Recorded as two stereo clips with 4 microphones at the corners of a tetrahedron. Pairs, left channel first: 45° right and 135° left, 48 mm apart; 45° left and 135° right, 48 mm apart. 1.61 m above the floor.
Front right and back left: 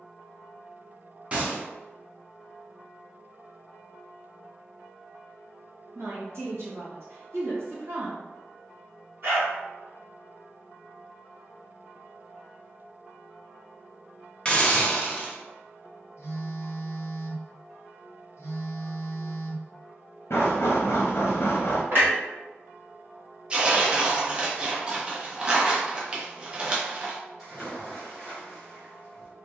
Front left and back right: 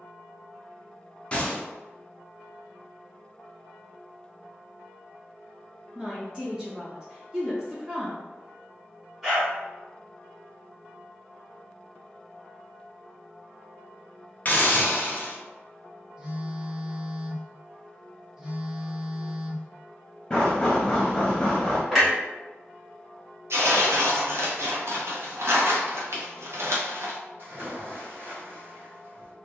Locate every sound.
1.3 s a gunshot: 95° left, 0.7 m
6.0 s a woman speaking: 160° left, 1.4 m
9.2 s a dog barking: 150° left, 1.7 m
14.4 s a hiss: 15° left, 0.7 m
16.2 s a phone buzzing: 60° right, 0.7 m
20.3 s knocking: 25° right, 0.8 m
21.9 s a clunk: 140° left, 1.2 m
23.5 s tearing paper: 155° right, 0.6 m
27.4 s a splash: 150° right, 1.7 m